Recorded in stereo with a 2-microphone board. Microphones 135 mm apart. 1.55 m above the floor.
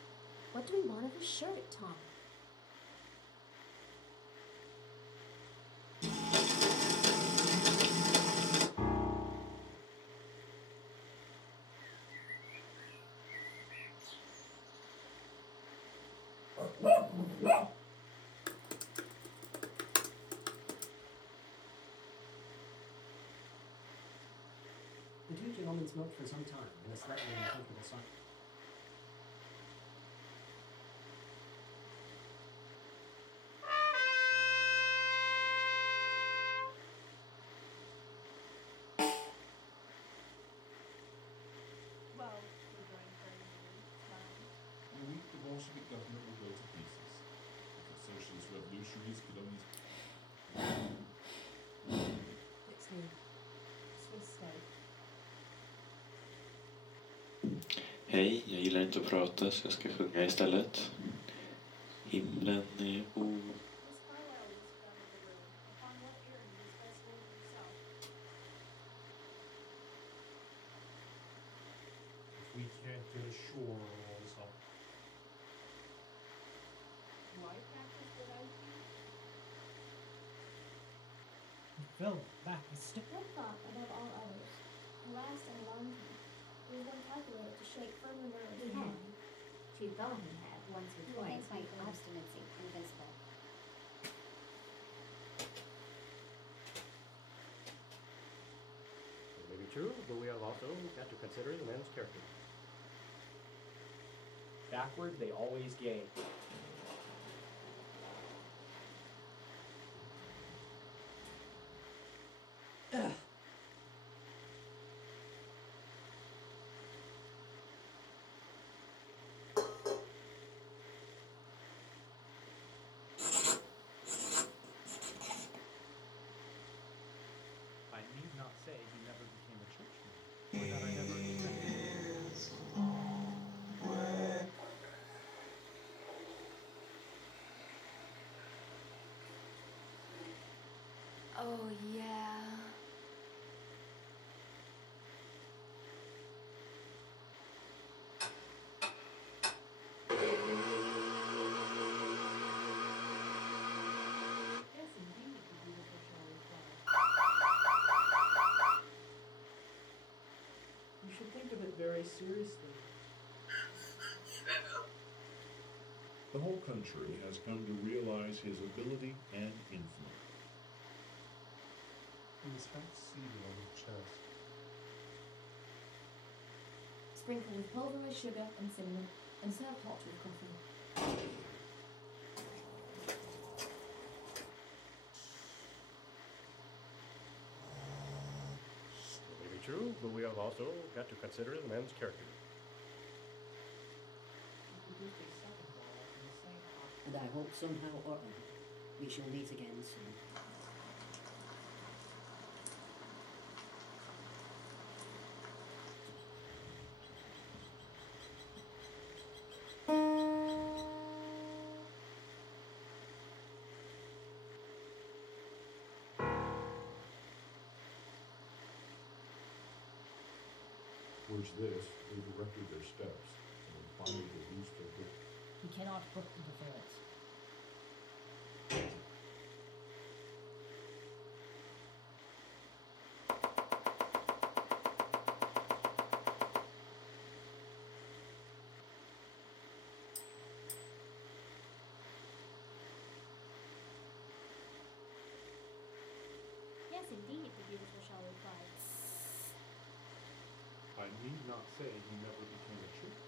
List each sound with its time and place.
0.5 s a woman speaking: 35° left (ahead or behind), 0.7 m
6.0 s a blender: 65° right (ahead or behind), 1.0 m
8.8 s a piano: 55° left (ahead or behind), 3 m
11.8 s a bird: 60° left (ahead or behind), 2.5 m
16.6 s a dog barking: 10° right (ahead or behind), 1.8 m
18.5 s typing on a keyboard: 35° left (ahead or behind), 0.6 m
21.0 s whispering: 65° left (ahead or behind), 2.5 m
25.3 s a man speaking: 75° left (ahead or behind), 1.8 m
27.0 s a cat meowing: 40° left (ahead or behind), 1.7 m
33.6 s a trumpet: 20° left (ahead or behind), 1.4 m
39.0 s a snare drum: 75° left (ahead or behind), 0.6 m
42.1 s a woman speaking: 20° right (ahead or behind), 1.4 m
44.9 s a man speaking: 70° left (ahead or behind), 1.5 m
49.7 s breathing: 35° left (ahead or behind), 0.5 m
52.6 s a woman speaking: 50° left (ahead or behind), 1.4 m
57.4 s singing: 55° left (ahead or behind), 0.7 m
63.8 s a woman speaking: 80° left, 2.5 m
68.0 s a snare drum: 70° left (ahead or behind), 2 m
72.4 s a man speaking: 25° left (ahead or behind), 1.7 m
77.3 s a woman speaking: 70° left (ahead or behind), 2 m
81.8 s a man speaking: 55° right (ahead or behind), 0.8 m
83.1 s a woman speaking: 35° right (ahead or behind), 1.6 m
88.6 s a woman speaking: 75° left (ahead or behind), 1.7 m
91.1 s a woman speaking: 60° left (ahead or behind), 1.1 m
94.0 s footsteps: 15° right (ahead or behind), 1.6 m; by 98.0 s 60° left (ahead or behind), 3 m
99.4 s a man speaking: 20° left (ahead or behind), 0.6 m
104.7 s a man speaking: 5° right (ahead or behind), 1.2 m
106.2 s crushing: 65° left (ahead or behind), 2.5 m
112.9 s a gasp: centre (ahead or behind), 1.3 m
119.6 s dishes clattering: 30° left (ahead or behind), 1.2 m
123.2 s writing: 50° right (ahead or behind), 0.9 m
127.9 s a man speaking: 5° right (ahead or behind), 0.9 m
130.5 s a guitar: 20° right (ahead or behind), 1.4 m
134.5 s a running tap: 5° right (ahead or behind), 1.5 m
141.3 s a woman speaking: 5° left (ahead or behind), 0.8 m
148.2 s ticking: 60° left (ahead or behind), 2 m
150.1 s a blender: 30° right (ahead or behind), 1.2 m
154.7 s a woman speaking: 60° left (ahead or behind), 1.3 m
156.9 s an alarm: centre (ahead or behind), 1.9 m
161.0 s a woman speaking: 75° left (ahead or behind), 1.5 m
163.5 s breathing: 5° right (ahead or behind), 1.1 m
166.3 s a man speaking: 80° right, 0.8 m
172.4 s a man speaking: 60° left (ahead or behind), 1.6 m
177.2 s a woman speaking: 50° right (ahead or behind), 1.0 m
181.0 s a gunshot: 60° left (ahead or behind), 2.5 m
182.4 s footsteps: 45° left (ahead or behind), 2.5 m; by 184.5 s 60° left (ahead or behind), 3 m
185.1 s snoring: 5° right (ahead or behind), 1.2 m
189.3 s a man speaking: centre (ahead or behind), 0.6 m
194.7 s a man speaking: 90° left, 3 m
197.1 s a man speaking: 60° right (ahead or behind), 0.9 m
200.3 s frying: 25° left (ahead or behind), 0.8 m
206.1 s a bird: 70° left (ahead or behind), 1.2 m
209.9 s a guitar: 15° left (ahead or behind), 1.2 m
216.2 s a piano: 5° right (ahead or behind), 0.8 m
221.3 s a man speaking: 80° left, 2 m
224.1 s a cowbell: 55° right (ahead or behind), 1.6 m
225.6 s a woman speaking: 40° right (ahead or behind), 0.8 m
228.7 s a gunshot: 80° left, 2.5 m
233.3 s chopping: 60° left (ahead or behind), 0.5 m
240.2 s a bell: 60° left (ahead or behind), 3 m
246.9 s a woman speaking: 45° left (ahead or behind), 0.7 m
248.8 s a hiss: 10° right (ahead or behind), 2 m
251.0 s a man speaking: 80° right, 0.7 m